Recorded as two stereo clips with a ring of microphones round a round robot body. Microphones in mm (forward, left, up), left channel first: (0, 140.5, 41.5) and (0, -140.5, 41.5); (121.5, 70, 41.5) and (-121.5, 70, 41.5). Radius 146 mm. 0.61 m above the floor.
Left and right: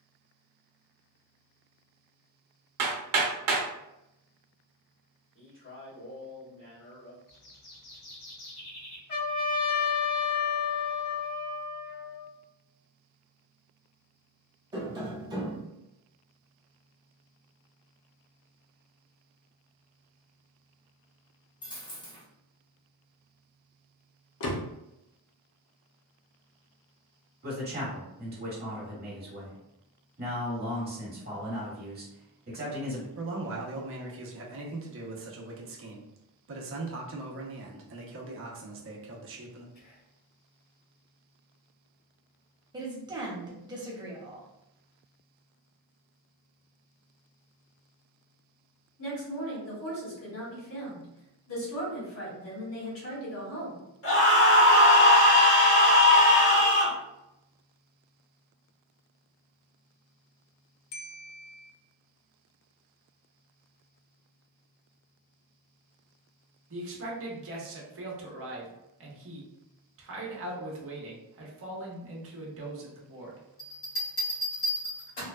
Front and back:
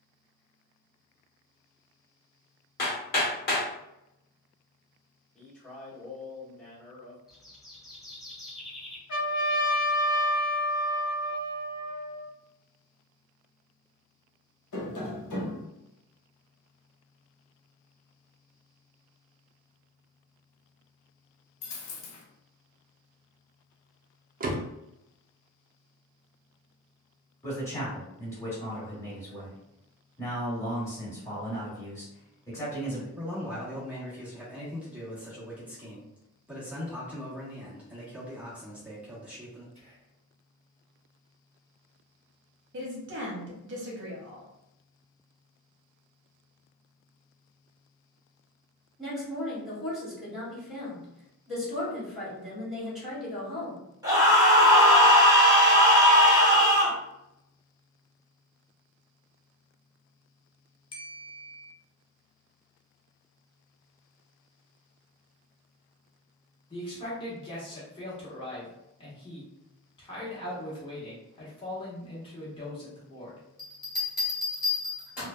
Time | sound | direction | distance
2.8 | hammering | 55° right | 0.9 m
5.3 | a man speaking | 85° left | 1.5 m
7.3 | a bird | 90° left | 1.9 m
9.1 | a trumpet | 35° left | 1.4 m
14.7 | tapping | 15° right | 0.9 m
21.6 | a dropped coin | 15° left | 0.6 m
24.4 | a door slam | 125° left | 0.5 m
27.4 | a man speaking | 70° right | 1.4 m
33.2 | a man speaking | 100° right | 0.7 m
39.8 | whispering | 60° left | 1.6 m
42.7 | a woman speaking | 160° right | 0.9 m
49.0 | a woman speaking | 90° left | 1.8 m
54.0 | a scream | 110° left | 1.7 m
60.9 | a bell | 65° left | 0.5 m
66.7 | a man speaking | 65° right | 1.0 m
73.6 | a bell | 50° left | 1.8 m